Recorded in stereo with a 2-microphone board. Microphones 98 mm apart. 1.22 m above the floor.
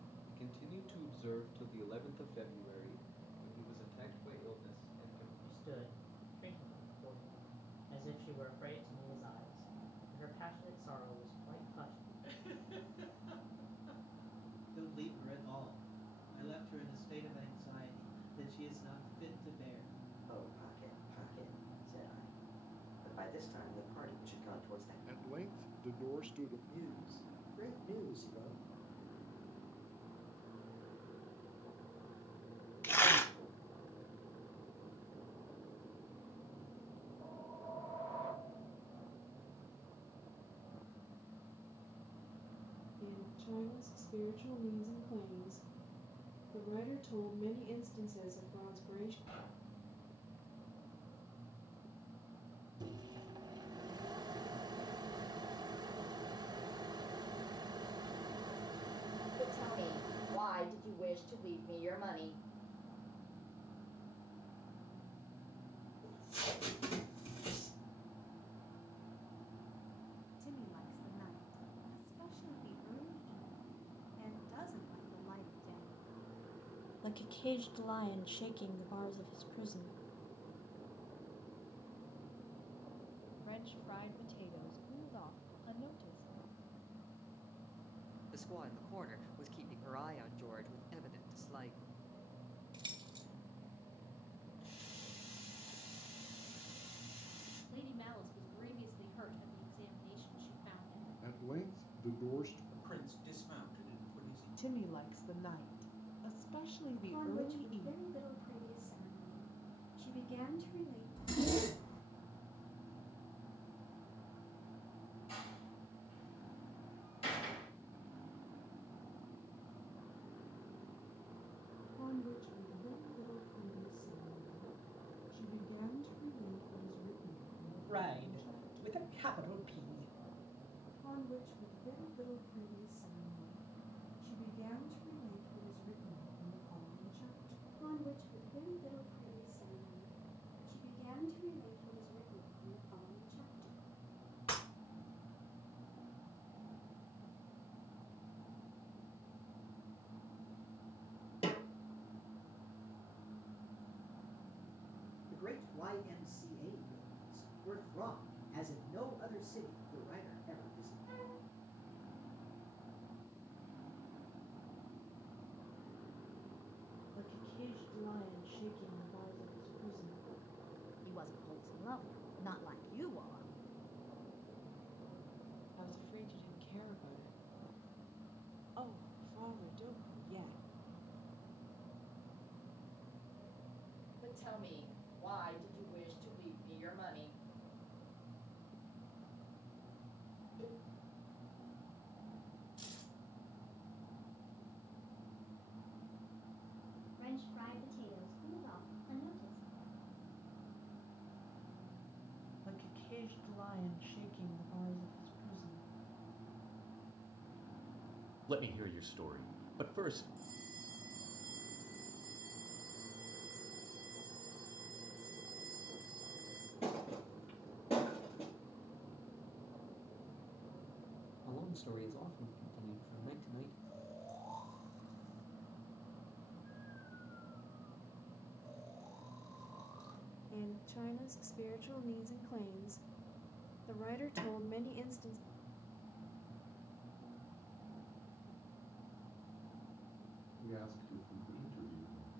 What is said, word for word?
He continued to observe till the eleventh of February, when he was attacked by illness and He stood, shrinking before her, as if she were afraid to meet his eyes, but her passionate sorrow was quite hushed. Don't leave her at all. I left her in a state of anxiety that she is not fit to bear. Oh, Pocket, Pocket, said I. But by this time the party which had gone towards the house. At length the door stood open. News, great news, you know. In China's Spiritual Needs and Claims, the writer told many instances of God's gracious But tell me, why did you wish to leave me your money? Timmy likes the night, especially the early evening, and doesn't like the light of day. Like a caged lion shaking the bars of his prison. French fried potatoes cooled off unnoticed. The squaw in the corner was keeping her eye on George with evident dislike. Lady Malice was grievously hurt at the examination she found in her. At length the door stood. The prince dismounted and put his... Timmy likes the night, especially the Upon early which, with evening. Very little previous ceremony, she began to relate... Upon which, with very little previous ceremony, she began to relate what is written in the Bride, with a capital P. Upon which, with very little previous ceremony, she began to relate what is written in the following chapter. Upon which, with very little previous ceremony, she began to relate what is written in the following chapter. The great Y M C A buildings were thronged as in no other city the writer ever visited. Like a caged lion shaking the bars of his prison. He wasn't wholesome lover, not like you are. I was afraid you didn't care about it. Oh, Father, don't go yet. But tell me, why did you wish to leave me your money? French fried potatoes cooled off unnoticed. Like a caged lion shaking the bars of his prison. Let me hear your story, but first... A long story is often continued from night to night. In China's Spiritual Needs and Claims, the writer told many instances We asked if we could interview him.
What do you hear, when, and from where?
0.3 s a man speaking: 70° left (ahead or behind), 1.5 m; by 5.3 s 50° left (ahead or behind), 3.5 m
5.4 s a man speaking: 45° left (ahead or behind), 1.6 m
12.2 s a giggle: 70° left (ahead or behind), 2 m
14.8 s a man speaking: 65° left (ahead or behind), 2.0 m
20.3 s a man speaking: 80° left, 4 m
25.1 s a man speaking: 10° right (ahead or behind), 0.6 m
26.7 s a man speaking: 70° left (ahead or behind), 2.5 m
32.8 s tearing paper: 20° left (ahead or behind), 0.5 m
37.2 s a whoosh: 60° left (ahead or behind), 3 m
43.0 s a woman speaking: 70° left (ahead or behind), 1.5 m
49.3 s knocking: 80° left, 5.5 m
52.8 s a microwave: 45° right (ahead or behind), 0.5 m
59.4 s a woman speaking: 30° left (ahead or behind), 3.5 m
66.0 s tape being pulled: 80° left, 4.5 m
70.4 s a woman speaking: 35° left (ahead or behind), 0.9 m
77.0 s a woman speaking: 55° left (ahead or behind), 0.7 m
83.5 s a woman speaking: 60° left (ahead or behind), 0.6 m
88.3 s a woman speaking: centre (ahead or behind), 0.7 m
92.7 s keys jangling: 50° right (ahead or behind), 0.7 m
94.6 s a running tap: 85° left, 5.5 m
97.7 s a woman speaking: 60° left (ahead or behind), 1.4 m
101.2 s a man speaking: 35° left (ahead or behind), 0.7 m
102.7 s a man speaking: 45° left (ahead or behind), 2 m
104.6 s a woman speaking: 70° left (ahead or behind), 0.8 m
107.0 s a woman speaking: 70° left (ahead or behind), 3.5 m
111.2 s a zipper: 55° left (ahead or behind), 1.8 m
115.3 s a door slam: 90° left, 4.5 m
121.8 s a woman speaking: 45° left (ahead or behind), 0.7 m
127.9 s a man speaking: 80° right, 0.7 m
130.9 s a woman speaking: 25° left (ahead or behind), 1.8 m
137.7 s a woman speaking: 25° left (ahead or behind), 3.5 m
144.5 s breaking glass: 70° left (ahead or behind), 5 m
151.4 s a snare drum: 75° left (ahead or behind), 1.7 m
155.3 s a man speaking: 25° left (ahead or behind), 2.5 m
161.1 s a flute: 65° left (ahead or behind), 4.5 m
167.2 s a woman speaking: 70° left (ahead or behind), 1.2 m
171.0 s a woman speaking: 25° left (ahead or behind), 0.6 m
175.8 s a woman speaking: 65° left (ahead or behind), 1.0 m
178.8 s a woman speaking: 60° right (ahead or behind), 0.6 m
184.2 s a woman speaking: 80° left, 5 m
190.6 s a cowbell: 35° left (ahead or behind), 2.5 m
192.8 s keys jangling: 50° left (ahead or behind), 1.9 m
197.2 s a woman speaking: 65° left (ahead or behind), 1.3 m
202.7 s a woman speaking: 20° left (ahead or behind), 1.0 m
208.5 s a man speaking: 50° right (ahead or behind), 0.7 m
210.4 s a bell: 25° left (ahead or behind), 1.8 m
216.8 s a thud: 80° left, 5 m
221.4 s a man speaking: 85° left, 1.2 m
223.8 s snoring: 35° left (ahead or behind), 1.7 m
230.5 s a woman speaking: 25° left (ahead or behind), 0.5 m
234.4 s a snare drum: 25° right (ahead or behind), 0.9 m
240.6 s a man speaking: 80° left, 2.5 m